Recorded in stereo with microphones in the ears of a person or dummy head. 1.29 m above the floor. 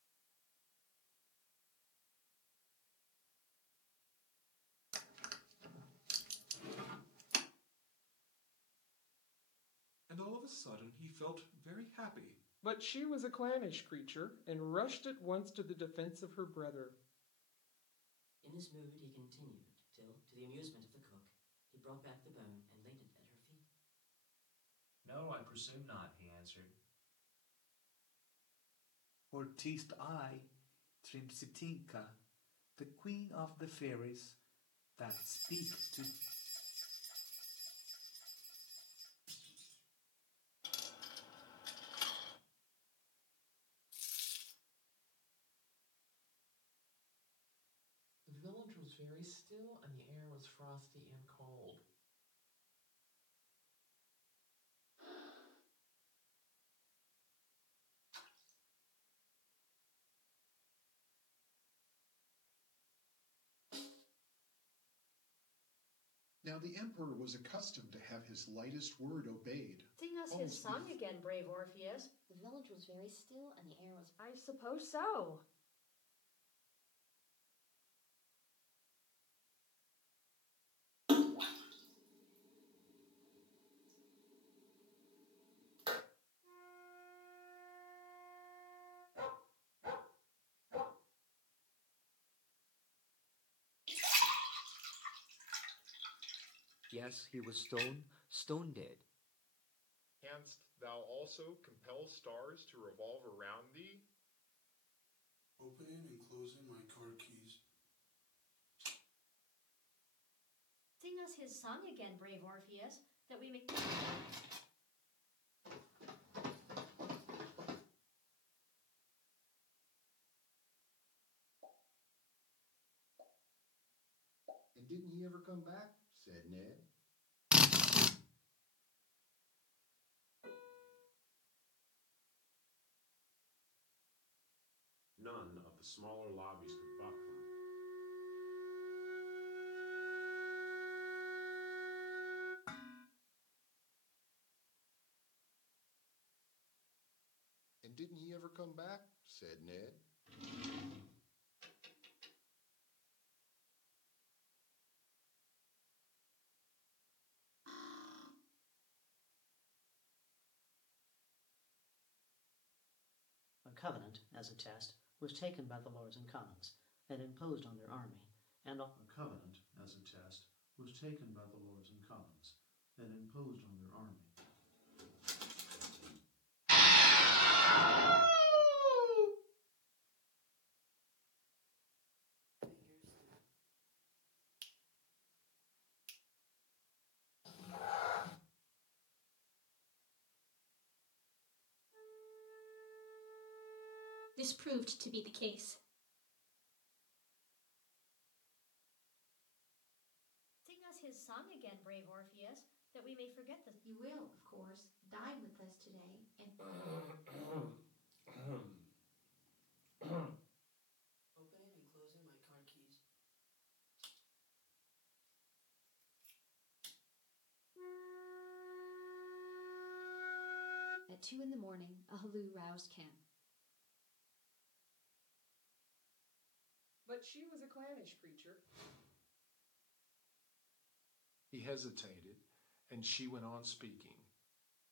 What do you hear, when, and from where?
4.9 s crushing: 55° right (ahead or behind), 1.0 m
6.5 s a drawer: 60° right (ahead or behind), 6 m
10.1 s a man speaking: 75° right (ahead or behind), 1.9 m
12.6 s a woman speaking: 40° left (ahead or behind), 1.0 m
18.4 s a man speaking: 60° right (ahead or behind), 4 m
25.0 s a man speaking: 75° right (ahead or behind), 5 m
29.3 s a man speaking: 85° left, 1.2 m
35.1 s keys jangling: 60° right (ahead or behind), 3.5 m
39.3 s a clunk: 80° right, 3 m
40.6 s a dropped coin: 20° left (ahead or behind), 0.8 m
43.9 s a dropped coin: 50° left (ahead or behind), 0.9 m
48.3 s a woman speaking: 65° right (ahead or behind), 6 m
55.0 s breathing: 80° right, 3 m
58.1 s a splash: 45° right (ahead or behind), 3.5 m
63.7 s a snare drum: 70° right (ahead or behind), 2.5 m
66.4 s a man speaking: 55° right (ahead or behind), 1.8 m
70.0 s a woman speaking: 20° left (ahead or behind), 2.5 m
72.3 s a woman speaking: 25° right (ahead or behind), 1.5 m
74.2 s a woman speaking: 15° left (ahead or behind), 1.0 m
81.1 s a splash: 25° right (ahead or behind), 0.7 m
86.4 s a flute: 45° right (ahead or behind), 4 m
89.2 s a dog barking: 75° right (ahead or behind), 6.5 m
93.9 s a splash: 45° right (ahead or behind), 3 m
96.9 s a man speaking: 5° right (ahead or behind), 0.6 m
100.2 s a man speaking: 10° right (ahead or behind), 1.2 m
105.6 s keys jangling: 75° right (ahead or behind), 5.5 m
111.0 s a woman speaking: 80° right, 3 m
113.7 s a gunshot: 25° right (ahead or behind), 1.6 m
115.7 s running footsteps: 65° right (ahead or behind), 3 m; by 117.8 s 30° right (ahead or behind), 2.5 m
121.6 s a pop: 60° right (ahead or behind), 2 m
124.8 s a man speaking: 70° right (ahead or behind), 4 m
127.5 s a drill: 5° right (ahead or behind), 0.6 m
130.4 s a piano: 55° right (ahead or behind), 5 m
135.2 s a man speaking: 90° right, 2.5 m
136.6 s a flute: 70° right (ahead or behind), 1.4 m
142.7 s dishes clattering: 25° left (ahead or behind), 1.7 m
147.8 s a man speaking: 55° left (ahead or behind), 1.0 m
150.3 s a drawer: 35° right (ahead or behind), 1.6 m
151.6 s tapping: 60° right (ahead or behind), 4 m
157.7 s cutlery clinking: 70° right (ahead or behind), 2.5 m
163.7 s a man speaking: centre (ahead or behind), 1.5 m
169.0 s a man speaking: 85° right, 3 m
174.4 s a cupboard door: 85° right, 2.5 m
176.7 s a scream: 50° right (ahead or behind), 4.5 m
182.6 s a finger snap: 45° right (ahead or behind), 0.5 m
187.4 s a cat meowing: 30° left (ahead or behind), 0.6 m
191.9 s a flute: 75° right (ahead or behind), 5.5 m
194.4 s a woman speaking: 55° right (ahead or behind), 0.9 m
200.7 s a woman speaking: 65° left (ahead or behind), 1.9 m
203.8 s a woman speaking: 85° right, 3.5 m
206.6 s a cough: 45° right (ahead or behind), 4.5 m
211.4 s keys jangling: 80° right, 3.5 m
217.8 s a flute: 20° left (ahead or behind), 0.7 m
221.1 s a woman speaking: 25° right (ahead or behind), 0.7 m
227.1 s a woman speaking: 50° right (ahead or behind), 2 m
228.6 s a whoosh: 65° right (ahead or behind), 6 m
231.5 s a man speaking: 10° right (ahead or behind), 1.2 m